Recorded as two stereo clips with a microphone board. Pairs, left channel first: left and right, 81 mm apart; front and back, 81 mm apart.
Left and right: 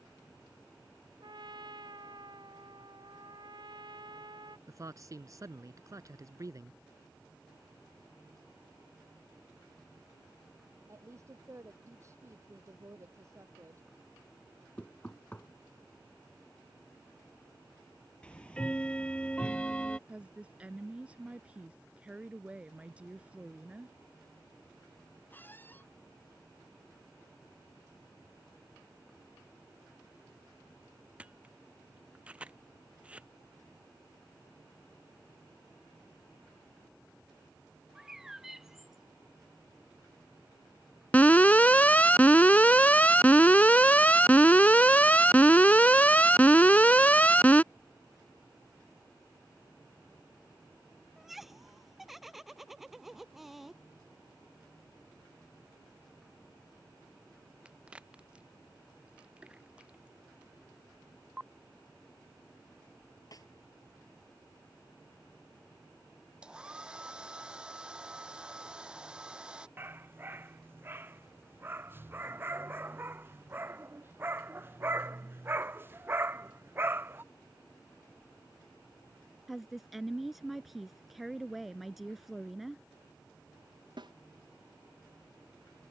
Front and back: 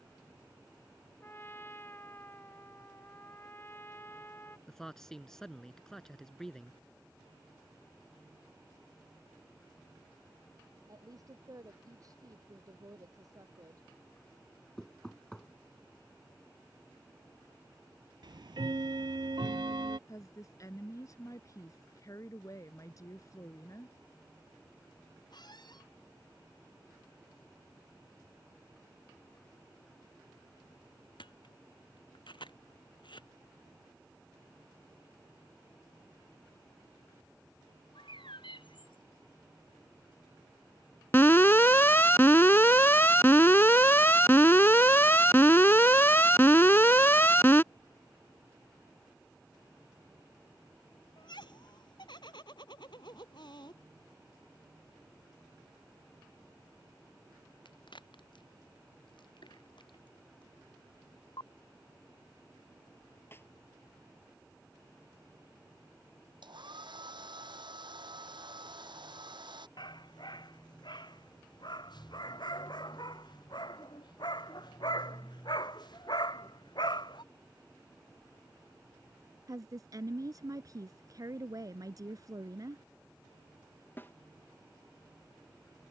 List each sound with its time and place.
1.2 s a trumpet: 60° right
4.7 s a man speaking: 80° right
10.9 s a woman speaking: 140° right
14.8 s knocking: 60° left
18.2 s ticking: 165° left
20.1 s a woman speaking: 20° right
25.3 s a squeak: 25° left
31.2 s a camera shutter: 15° right
38.0 s a bird: 5° right
41.1 s an alarm: 35° left
51.2 s laughter: straight ahead
57.6 s a crack: 15° right
63.3 s a snare drum: 60° left
66.4 s a hair dryer: 170° right
69.8 s a dog barking: 25° right
79.5 s a woman speaking: 175° right
84.0 s a snare drum: 65° right